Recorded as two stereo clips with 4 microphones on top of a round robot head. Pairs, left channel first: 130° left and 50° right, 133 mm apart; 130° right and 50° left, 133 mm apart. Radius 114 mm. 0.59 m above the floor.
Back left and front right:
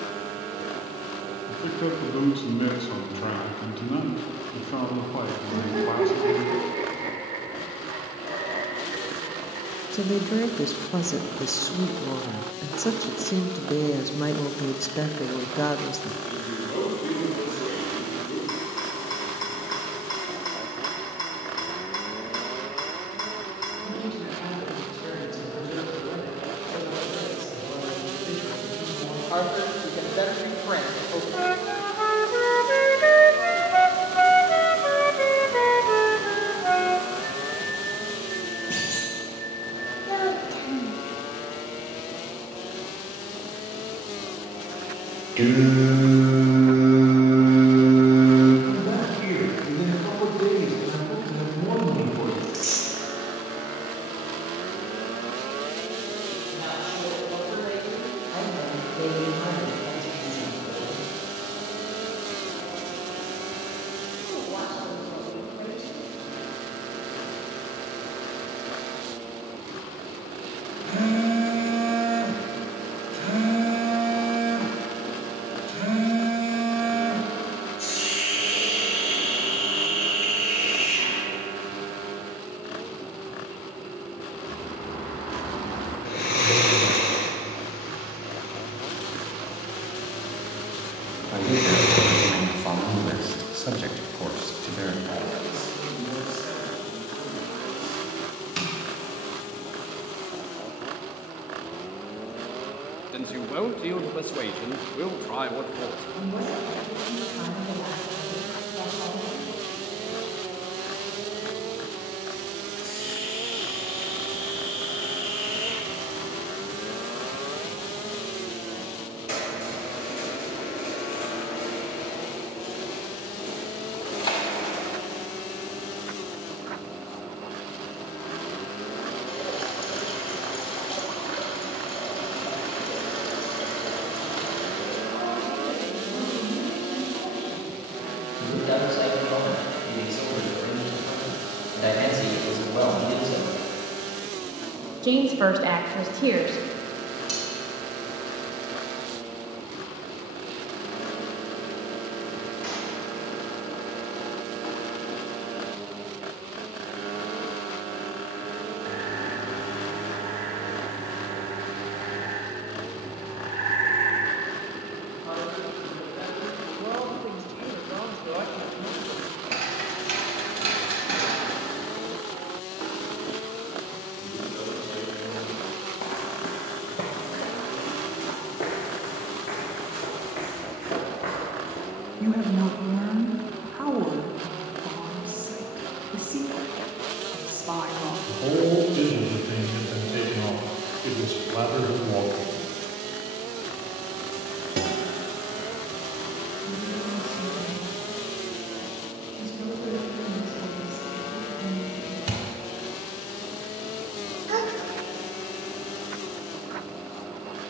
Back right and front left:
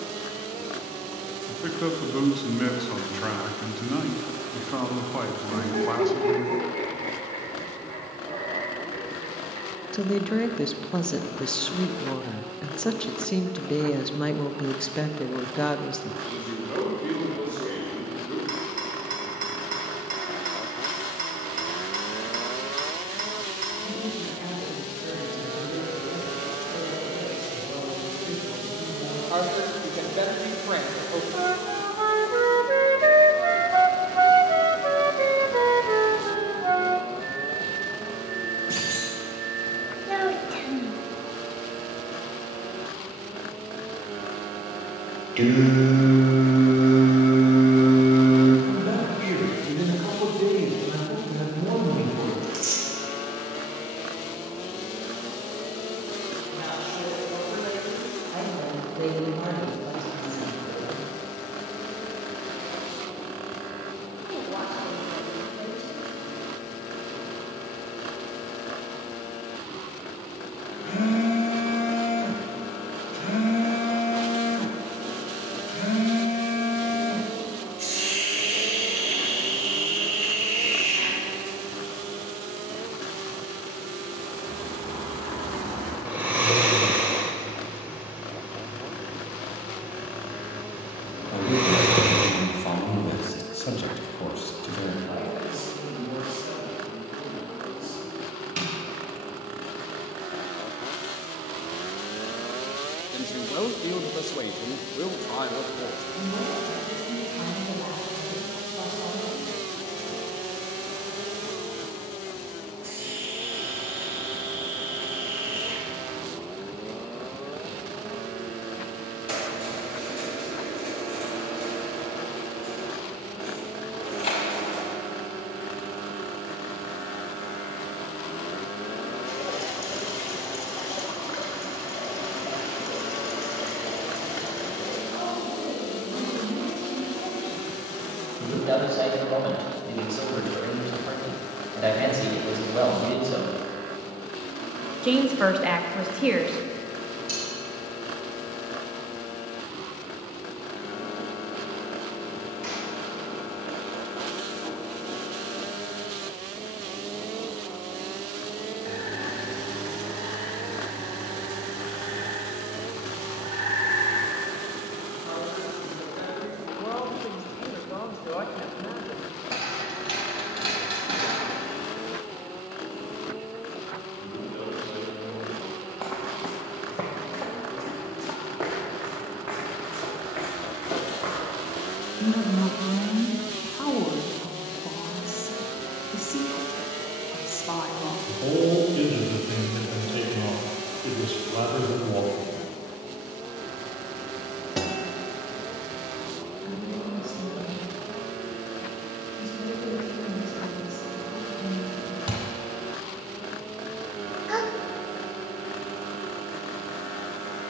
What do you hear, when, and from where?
1.5 s a man speaking: 140° left, 1.1 m
5.5 s laughter: 10° left, 2 m
9.9 s a woman speaking: 155° left, 0.6 m
16.2 s a man speaking: 125° left, 1.8 m
18.5 s a rattle: 70° left, 1.3 m
23.8 s a man speaking: 45° left, 2.5 m
29.3 s a woman speaking: 75° left, 1.1 m
31.3 s a flute: 55° left, 0.6 m
37.2 s a microwave: 105° left, 3.5 m
38.7 s a clunk: 55° left, 2.5 m
40.1 s a child speaking: 130° left, 0.8 m
45.4 s singing: 20° left, 1.3 m
48.6 s a man speaking: 80° left, 2.5 m
52.4 s tearing paper: 45° left, 2.5 m
56.5 s a man speaking: 10° left, 2 m
58.3 s a woman speaking: 65° left, 3 m
64.2 s a woman speaking: 105° left, 1.4 m
70.9 s a phone buzzing: 95° right, 0.8 m
77.8 s a hiss: 90° left, 1.5 m
84.5 s a bird: 75° left, 2 m
86.0 s snoring: 125° left, 0.6 m
91.3 s a man speaking: 130° right, 1.2 m
95.0 s a man speaking: 50° left, 3.5 m
98.6 s tapping: 45° left, 1.9 m
103.1 s a man speaking: 160° right, 0.6 m
106.2 s a woman speaking: 60° left, 3 m
112.8 s a hiss: 125° left, 0.8 m
119.3 s keys jangling: 100° left, 3 m
123.9 s a splash: 175° right, 0.6 m
129.3 s dripping: 165° left, 1.7 m
135.1 s a woman speaking: 55° left, 4 m
138.4 s a man speaking: 125° left, 2.5 m
145.0 s a woman speaking: 25° right, 0.9 m
147.3 s cutlery clinking: 40° left, 3 m
152.6 s a gunshot: 50° left, 4 m
158.8 s a bird: straight ahead, 1.9 m
165.2 s a woman speaking: 55° left, 3.5 m
166.8 s a woman speaking: 65° right, 1.0 m
169.5 s footsteps: 15° right, 0.7 m; by 171.8 s straight ahead, 2 m
174.2 s a man speaking: 40° left, 3.5 m
176.0 s footsteps: 140° left, 1.4 m; by 181.9 s 95° left, 4 m
182.2 s a woman speaking: 105° right, 0.9 m
188.3 s a man speaking: 15° left, 1.9 m
194.8 s a guitar: 40° right, 0.8 m
196.7 s a woman speaking: 110° left, 3.5 m
202.3 s a thud: 10° right, 1.4 m
204.5 s a gasp: 35° right, 0.6 m